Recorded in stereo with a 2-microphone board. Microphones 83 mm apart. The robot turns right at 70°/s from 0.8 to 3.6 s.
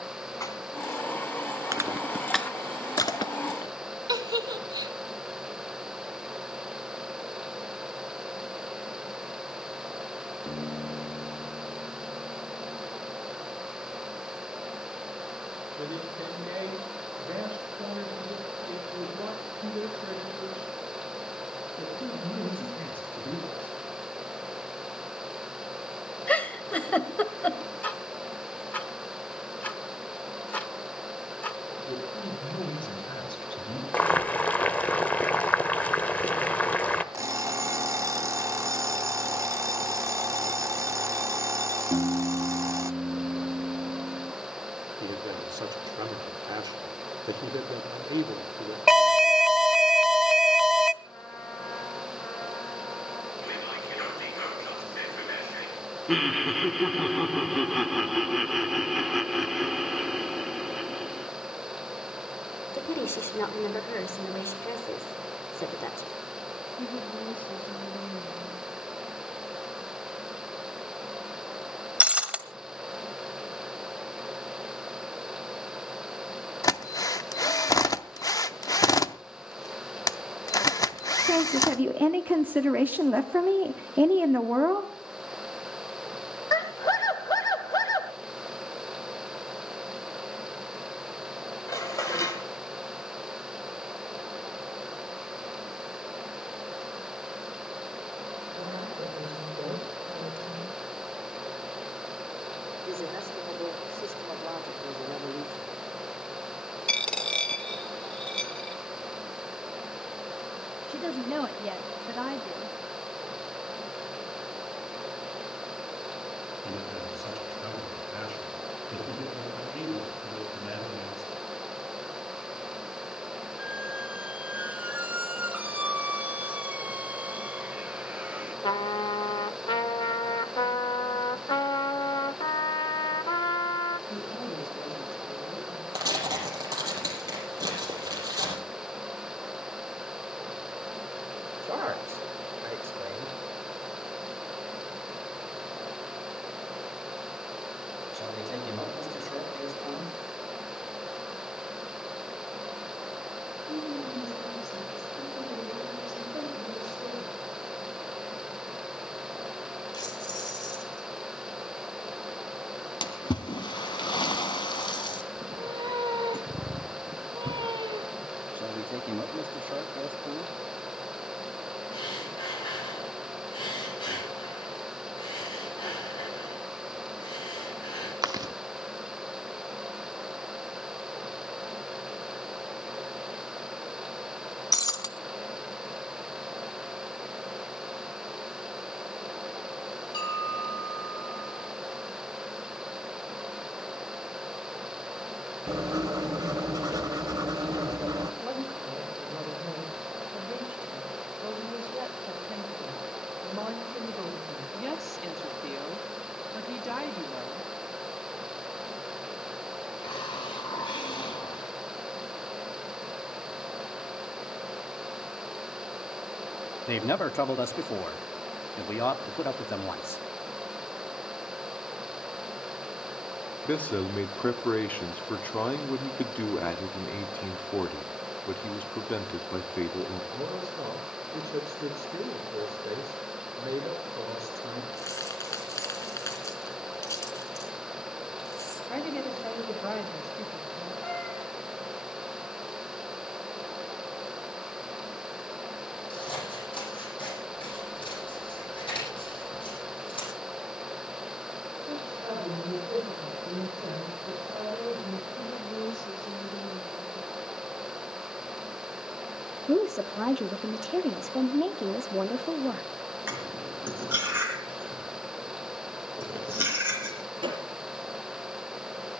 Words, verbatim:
For the N B A advanced corner it was brought to this regulars. It's still not an easy task to do that. It's no easy task to do that. He had been in such a tremor of passion that he had been unable to let It's a pity she should not remember hers in the way she dresses, said the Dutchman. You have voices in the day. Francis, have you any consideration left for me? Any in the world? Perhaps it was some good for a time. His inestimable system of logic was a revolution. She doesn't know it yet, but I do. He had been in such a tremor of passion that he had been unable to lift the man against. He always was inspiration. Sharks! I exclaimed. Shall we take him up, Mister Shark? Asked Tom. Even in his absence, people believe there is some faith in his story. Shall we take him up, Mister Shark? Asked Tom. One call from Level Hill had reached him while he was yet at Tenterden, the mine from the gold field. Yes, answered Theo, but he died, you know. They've never troubled us before, and we ought to put up with them once. Bessel made preparations for trying what he could do at it in eighteen forty, but he was prevented by fatal illness. Nora's heart, which had stood still for a space, made up for lost time. Trying to get a sight of the bride, my stupid thing. Such trouble made difficult to make sense that child and hear voices in the doorway. Who supplied you with the materials for making this wonderful work?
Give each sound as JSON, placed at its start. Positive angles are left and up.
{"t": 0.4, "sound": "a rattle", "side_deg": 40, "distance_m": 1.6}
{"t": 1.7, "sound": "crushing", "side_deg": -40, "distance_m": 1.1}
{"t": 4.1, "sound": "a giggle", "side_deg": -55, "distance_m": 1.0}
{"t": 10.5, "sound": "a piano", "side_deg": 25, "distance_m": 1.5}
{"t": 15.8, "sound": "a man speaking", "side_deg": -20, "distance_m": 7.0}
{"t": 21.8, "sound": "a man speaking", "side_deg": 20, "distance_m": 5.5}
{"t": 26.3, "sound": "a giggle", "side_deg": 20, "distance_m": 1.2}
{"t": 27.8, "sound": "ticking", "side_deg": 20, "distance_m": 1.0}
{"t": 31.9, "sound": "a man speaking", "side_deg": 75, "distance_m": 3.5}
{"t": 33.9, "sound": "boiling", "side_deg": 20, "distance_m": 0.7}
{"t": 37.1, "sound": "an alarm clock", "side_deg": -35, "distance_m": 0.5}
{"t": 41.9, "sound": "a piano", "side_deg": -40, "distance_m": 0.5}
{"t": 45.0, "sound": "a man speaking", "side_deg": -55, "distance_m": 1.5}
{"t": 48.9, "sound": "an alarm", "side_deg": -5, "distance_m": 0.5}
{"t": 51.0, "sound": "a trumpet", "side_deg": 30, "distance_m": 4.5}
{"t": 53.4, "sound": "whispering", "side_deg": 30, "distance_m": 7.5}
{"t": 56.1, "sound": "laughter", "side_deg": 0, "distance_m": 1.2}
{"t": 62.7, "sound": "a woman speaking", "side_deg": 30, "distance_m": 1.8}
{"t": 66.8, "sound": "a woman speaking", "side_deg": 20, "distance_m": 0.9}
{"t": 72.0, "sound": "breaking glass", "side_deg": -15, "distance_m": 1.8}
{"t": 76.6, "sound": "a drill", "side_deg": 45, "distance_m": 0.5}
{"t": 81.3, "sound": "a woman speaking", "side_deg": -25, "distance_m": 0.9}
{"t": 86.5, "sound": "a scream", "side_deg": 45, "distance_m": 1.8}
{"t": 91.7, "sound": "dishes clattering", "side_deg": 40, "distance_m": 2.5}
{"t": 98.5, "sound": "a woman speaking", "side_deg": -70, "distance_m": 7.0}
{"t": 102.8, "sound": "a man speaking", "side_deg": -30, "distance_m": 1.7}
{"t": 106.9, "sound": "a dropped coin", "side_deg": 10, "distance_m": 0.6}
{"t": 110.9, "sound": "a woman speaking", "side_deg": -10, "distance_m": 0.8}
{"t": 116.6, "sound": "a man speaking", "side_deg": 0, "distance_m": 8.0}
{"t": 123.6, "sound": "a squeak", "side_deg": -20, "distance_m": 0.6}
{"t": 128.6, "sound": "a trumpet", "side_deg": 70, "distance_m": 0.6}
{"t": 134.1, "sound": "a woman speaking", "side_deg": 65, "distance_m": 7.5}
{"t": 135.9, "sound": "tearing paper", "side_deg": -50, "distance_m": 4.5}
{"t": 141.6, "sound": "a man speaking", "side_deg": -30, "distance_m": 1.7}
{"t": 148.1, "sound": "a man speaking", "side_deg": 0, "distance_m": 5.0}
{"t": 153.7, "sound": "a woman speaking", "side_deg": -45, "distance_m": 6.0}
{"t": 159.9, "sound": "keys jangling", "side_deg": 55, "distance_m": 3.0}
{"t": 163.0, "sound": "a splash", "side_deg": 70, "distance_m": 1.5}
{"t": 165.4, "sound": "a cat meowing", "side_deg": -65, "distance_m": 1.8}
{"t": 168.5, "sound": "a man speaking", "side_deg": -20, "distance_m": 0.6}
{"t": 171.9, "sound": "breathing", "side_deg": 70, "distance_m": 5.0}
{"t": 178.2, "sound": "chewing", "side_deg": -50, "distance_m": 0.5}
{"t": 184.7, "sound": "breaking glass", "side_deg": 50, "distance_m": 0.9}
{"t": 190.1, "sound": "a bell", "side_deg": 70, "distance_m": 1.9}
{"t": 195.7, "sound": "writing", "side_deg": -50, "distance_m": 0.9}
{"t": 198.4, "sound": "a woman speaking", "side_deg": -15, "distance_m": 3.0}
{"t": 204.7, "sound": "a woman speaking", "side_deg": 0, "distance_m": 1.2}
{"t": 210.0, "sound": "a hiss", "side_deg": 75, "distance_m": 1.7}
{"t": 216.9, "sound": "a man speaking", "side_deg": 30, "distance_m": 0.8}
{"t": 223.7, "sound": "a man speaking", "side_deg": 20, "distance_m": 1.0}
{"t": 230.3, "sound": "a man speaking", "side_deg": -40, "distance_m": 6.0}
{"t": 234.9, "sound": "keys jangling", "side_deg": 40, "distance_m": 4.5}
{"t": 238.9, "sound": "a woman speaking", "side_deg": 5, "distance_m": 3.0}
{"t": 241.0, "sound": "a cat meowing", "side_deg": 15, "distance_m": 5.0}
{"t": 246.1, "sound": "scissors", "side_deg": 85, "distance_m": 5.5}
{"t": 251.9, "sound": "a woman speaking", "side_deg": -40, "distance_m": 8.0}
{"t": 255.4, "sound": "a woman speaking", "side_deg": 50, "distance_m": 1.7}
{"t": 259.7, "sound": "a woman speaking", "side_deg": -5, "distance_m": 0.8}
{"t": 263.3, "sound": "cutlery clinking", "side_deg": -25, "distance_m": 4.0}
{"t": 267.4, "sound": "a gunshot", "side_deg": -75, "distance_m": 3.0}